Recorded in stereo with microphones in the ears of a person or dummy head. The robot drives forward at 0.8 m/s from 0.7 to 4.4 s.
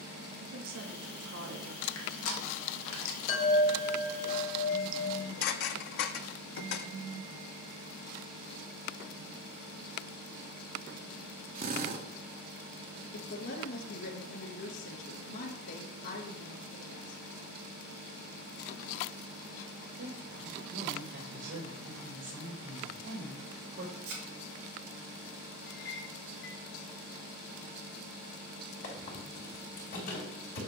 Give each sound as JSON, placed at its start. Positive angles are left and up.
{"t": 0.4, "sound": "a woman speaking", "side_deg": -80, "distance_m": 1.9}
{"t": 1.8, "sound": "crushing", "side_deg": 80, "distance_m": 2.0}
{"t": 3.3, "sound": "a chime", "side_deg": 40, "distance_m": 1.8}
{"t": 5.0, "sound": "dishes clattering", "side_deg": 65, "distance_m": 0.7}
{"t": 11.6, "sound": "a drill", "side_deg": -45, "distance_m": 0.8}
{"t": 13.1, "sound": "a woman speaking", "side_deg": 55, "distance_m": 1.8}
{"t": 20.0, "sound": "a woman speaking", "side_deg": -55, "distance_m": 2.0}
{"t": 24.1, "sound": "a thud", "side_deg": -60, "distance_m": 3.5}
{"t": 25.7, "sound": "a clink", "side_deg": 60, "distance_m": 2.5}
{"t": 28.8, "sound": "a squeak", "side_deg": 50, "distance_m": 2.5}